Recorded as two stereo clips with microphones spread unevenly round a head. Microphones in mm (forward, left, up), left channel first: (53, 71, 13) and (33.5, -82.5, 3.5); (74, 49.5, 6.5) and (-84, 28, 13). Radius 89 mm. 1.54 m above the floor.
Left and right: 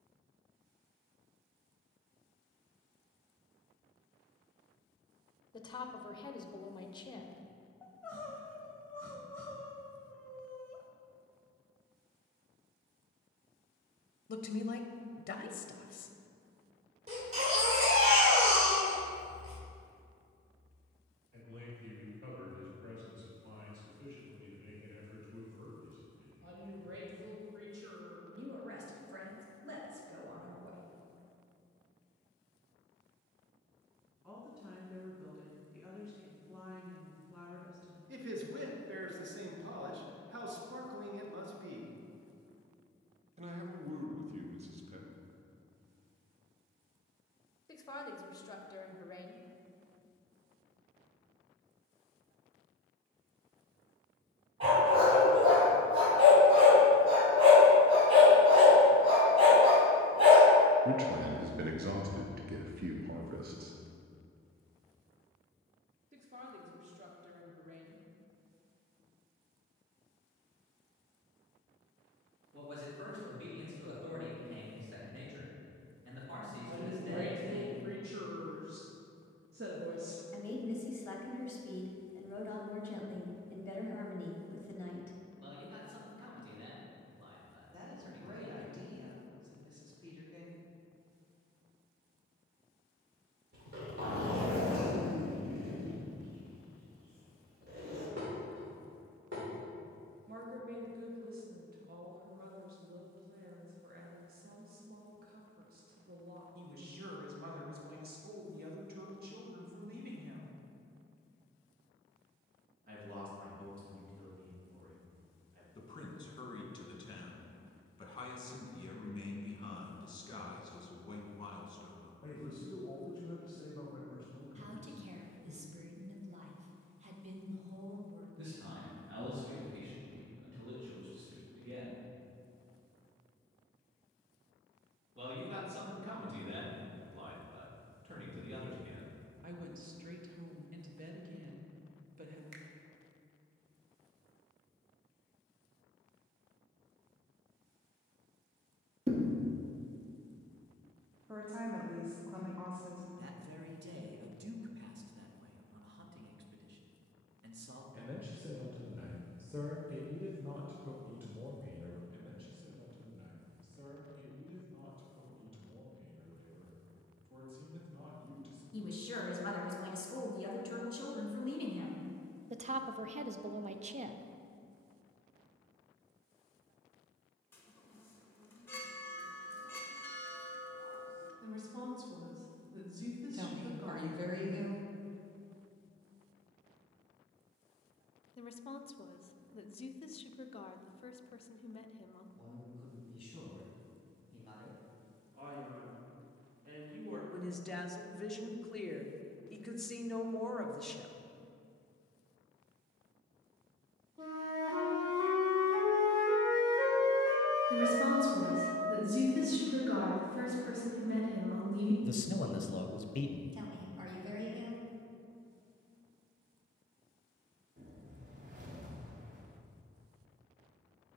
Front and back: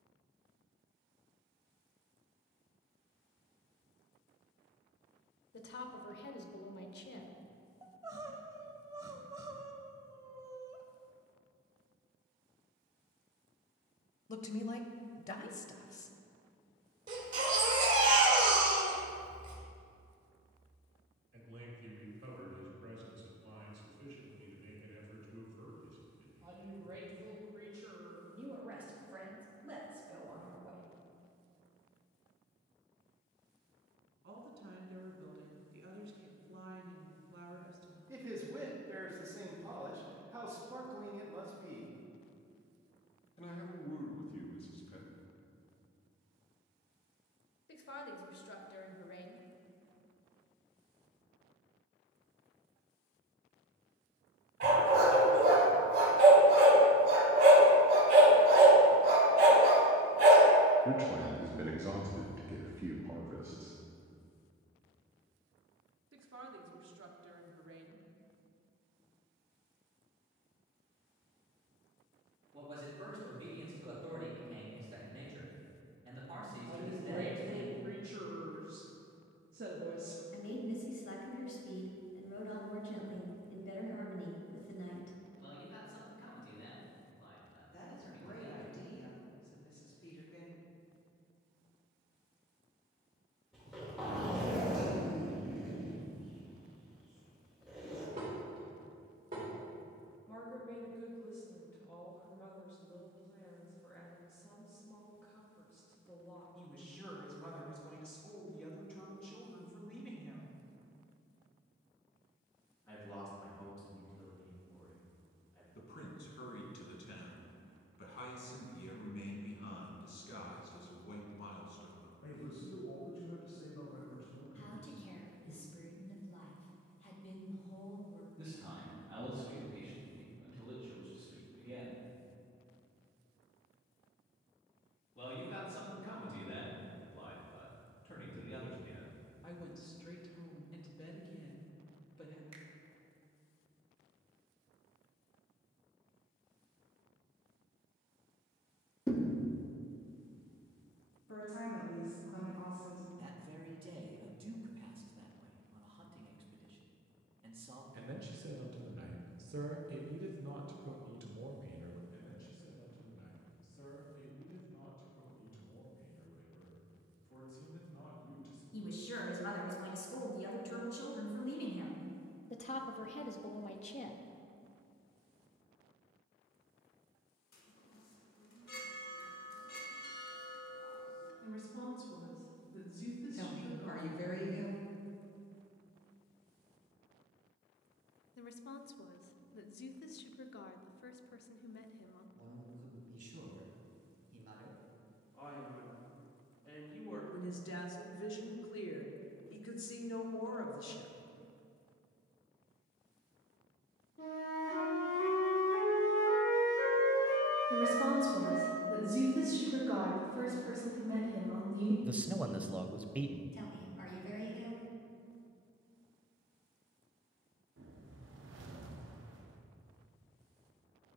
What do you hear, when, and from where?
5.5 s a woman speaking: 20° left, 0.9 m
7.8 s crying: 150° left, 0.8 m
14.3 s a woman speaking: 50° left, 0.7 m
17.1 s a baby crying: 145° right, 1.7 m
21.3 s a man speaking: 140° right, 3 m
26.4 s a woman speaking: 105° right, 2.5 m
28.3 s a woman speaking: 90° right, 1.9 m
34.2 s a woman speaking: straight behind, 1.7 m
38.1 s a man speaking: 100° right, 1.2 m
43.4 s a man speaking: 50° right, 1.1 m
47.7 s a woman speaking: 20° left, 1.0 m
54.6 s a dog barking: 155° right, 2.5 m
60.9 s a man speaking: 100° right, 0.5 m
66.1 s a woman speaking: 150° right, 1.0 m
72.5 s a man speaking: 110° right, 3 m
76.7 s a woman speaking: 130° right, 0.8 m
80.3 s a woman speaking: 10° left, 2 m
85.4 s a man speaking: 40° right, 3 m
87.7 s a woman speaking: 35° right, 3 m
93.5 s a zipper: 80° right, 2.5 m
98.2 s dishes clattering: 125° right, 3 m
100.3 s a woman speaking: 70° right, 1.0 m
106.5 s a woman speaking: 75° right, 1.7 m
112.9 s a man speaking: 70° right, 2.5 m
115.8 s a man speaking: 20° left, 2.0 m
122.2 s a man speaking: 20° left, 1.2 m
124.5 s a woman speaking: 50° right, 1.3 m
128.4 s a man speaking: 105° right, 1.5 m
135.2 s a man speaking: 50° right, 2.5 m
139.4 s a woman speaking: 60° right, 1.1 m
142.5 s a finger snap: 120° right, 0.7 m
149.1 s a thud: 65° right, 1.2 m
151.3 s a woman speaking: 20° right, 1.1 m
153.2 s a man speaking: 110° right, 0.8 m
157.9 s a man speaking: straight behind, 0.8 m
162.1 s a man speaking: 40° right, 2.5 m
168.7 s a woman speaking: 20° left, 2 m
172.5 s a woman speaking: 50° right, 0.5 m
177.5 s a chime: 10° left, 1.2 m
181.4 s a woman speaking: 30° right, 1.6 m
183.3 s a woman speaking: 35° right, 1.4 m
188.4 s a woman speaking: 30° left, 0.5 m
192.3 s a man speaking: 175° left, 1.2 m
195.3 s a man speaking: 65° right, 2 m
197.3 s a woman speaking: 5° right, 1.0 m
204.2 s a flute: 30° right, 1.7 m
207.7 s a woman speaking: 100° right, 2.5 m
212.0 s a man speaking: 110° left, 0.6 m
213.5 s a woman speaking: 35° right, 1.7 m
217.8 s a whoosh: 150° right, 0.6 m